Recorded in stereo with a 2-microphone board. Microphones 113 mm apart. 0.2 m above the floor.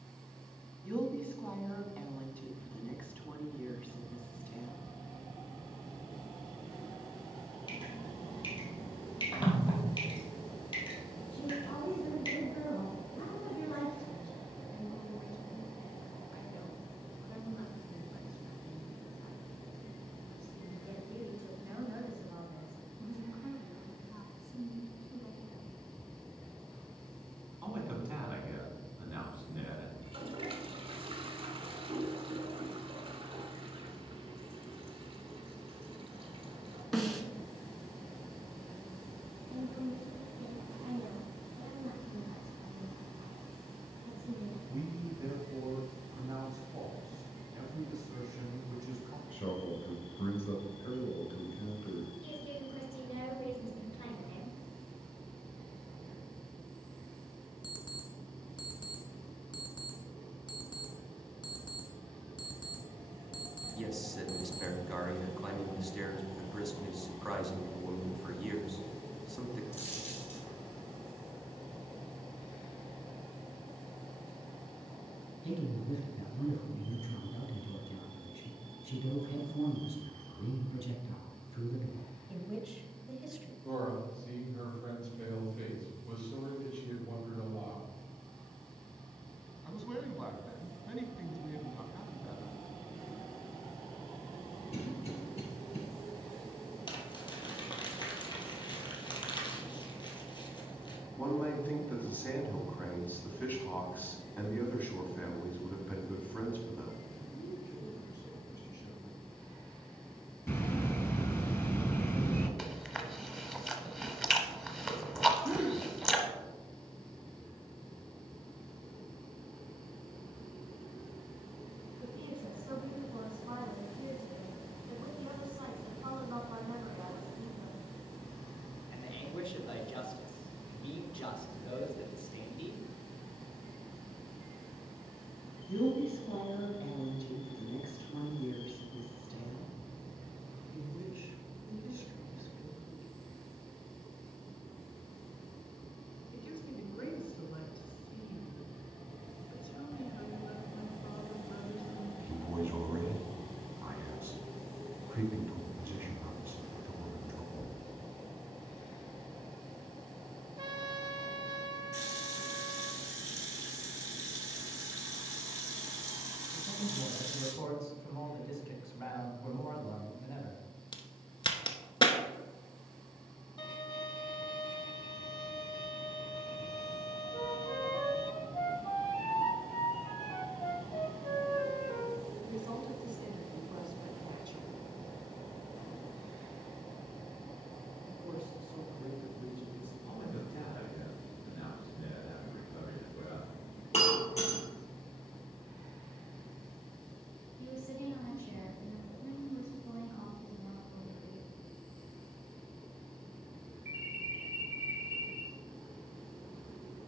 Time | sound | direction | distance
0.8 | a woman speaking | 15° left (ahead or behind) | 1.2 m
7.7 | dripping | 45° left (ahead or behind) | 2.5 m
11.3 | a woman speaking | 55° left (ahead or behind) | 2.0 m
14.7 | a woman speaking | 35° left (ahead or behind) | 1.9 m
20.8 | a woman speaking | 20° right (ahead or behind) | 1.1 m
23.0 | a woman speaking | centre (ahead or behind) | 1.8 m
27.6 | a man speaking | 10° right (ahead or behind) | 2.0 m
30.0 | a toilet flushing | 55° right (ahead or behind) | 1.0 m
36.9 | a snare drum | centre (ahead or behind) | 1.1 m
39.5 | a woman speaking | 50° right (ahead or behind) | 2 m
44.7 | a man speaking | 30° right (ahead or behind) | 1.2 m
49.3 | a man speaking | 55° left (ahead or behind) | 2 m
52.2 | a woman speaking | 65° left (ahead or behind) | 2.5 m
57.6 | an alarm clock | 45° left (ahead or behind) | 1.1 m
63.8 | a man speaking | centre (ahead or behind) | 1.1 m
69.7 | a dropped coin | 80° left | 2 m
75.4 | a man speaking | 55° left (ahead or behind) | 2.5 m
82.3 | a woman speaking | centre (ahead or behind) | 1.0 m
83.6 | a man speaking | 5° left (ahead or behind) | 4 m
89.7 | a man speaking | 5° left (ahead or behind) | 1.1 m
94.7 | a cough | 70° left (ahead or behind) | 3.5 m
96.9 | crumpling | 45° left (ahead or behind) | 1.3 m
101.2 | a man speaking | 15° left (ahead or behind) | 1.6 m
107.1 | a man speaking | 35° left (ahead or behind) | 3 m
110.5 | a bird | 25° left (ahead or behind) | 0.9 m
112.6 | chewing | 5° left (ahead or behind) | 0.9 m
115.4 | a gasp | 10° right (ahead or behind) | 1.6 m
122.0 | a woman speaking | 45° right (ahead or behind) | 2 m
128.9 | a man speaking | 50° left (ahead or behind) | 1.6 m
135.7 | a woman speaking | 60° left (ahead or behind) | 3 m
140.7 | a woman speaking | 15° right (ahead or behind) | 1.5 m
146.3 | a woman speaking | 55° left (ahead or behind) | 1.7 m
152.2 | a man speaking | 20° right (ahead or behind) | 1.5 m
157.5 | a thud | 55° left (ahead or behind) | 2.5 m
160.6 | a trumpet | 40° right (ahead or behind) | 0.9 m
161.9 | a running tap | 30° right (ahead or behind) | 1.9 m
166.5 | a man speaking | 30° left (ahead or behind) | 1.7 m
170.9 | a crack | 45° left (ahead or behind) | 0.8 m
173.6 | a violin | 45° left (ahead or behind) | 0.5 m
177.3 | a flute | 80° left | 3 m
182.4 | a woman speaking | 40° right (ahead or behind) | 1.5 m
188.2 | a man speaking | 15° right (ahead or behind) | 1.4 m
190.1 | a man speaking | 60° left (ahead or behind) | 2.5 m
193.9 | breaking glass | 75° left (ahead or behind) | 3 m
197.6 | a woman speaking | 20° left (ahead or behind) | 3 m
203.8 | an alarm | 15° right (ahead or behind) | 3 m